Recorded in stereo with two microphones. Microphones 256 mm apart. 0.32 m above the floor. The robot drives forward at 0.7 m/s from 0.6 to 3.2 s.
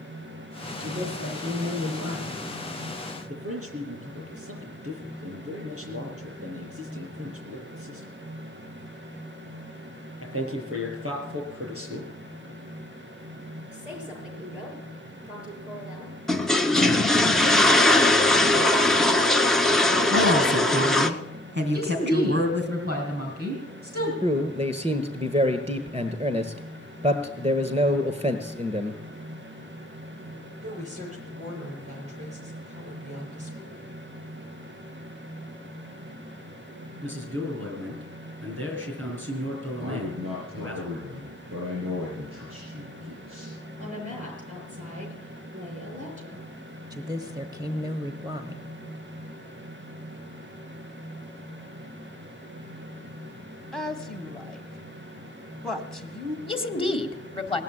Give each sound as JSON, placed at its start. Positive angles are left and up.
{"t": 0.8, "sound": "a woman speaking", "side_deg": -60, "distance_m": 9.5}
{"t": 3.3, "sound": "a man speaking", "side_deg": -60, "distance_m": 6.5}
{"t": 10.2, "sound": "a man speaking", "side_deg": -60, "distance_m": 5.5}
{"t": 13.7, "sound": "a woman speaking", "side_deg": -5, "distance_m": 7.0}
{"t": 16.3, "sound": "a toilet flushing", "side_deg": 0, "distance_m": 0.9}
{"t": 20.1, "sound": "a woman speaking", "side_deg": -50, "distance_m": 3.0}
{"t": 21.7, "sound": "a woman speaking", "side_deg": -40, "distance_m": 3.5}
{"t": 24.2, "sound": "a man speaking", "side_deg": -20, "distance_m": 1.5}
{"t": 30.6, "sound": "a woman speaking", "side_deg": -30, "distance_m": 7.5}
{"t": 37.0, "sound": "a man speaking", "side_deg": -55, "distance_m": 6.0}
{"t": 39.8, "sound": "a man speaking", "side_deg": -60, "distance_m": 7.0}
{"t": 43.8, "sound": "a woman speaking", "side_deg": -30, "distance_m": 7.5}
{"t": 46.9, "sound": "a woman speaking", "side_deg": -15, "distance_m": 1.1}
{"t": 53.7, "sound": "a woman speaking", "side_deg": 0, "distance_m": 1.9}
{"t": 56.5, "sound": "a woman speaking", "side_deg": 20, "distance_m": 1.3}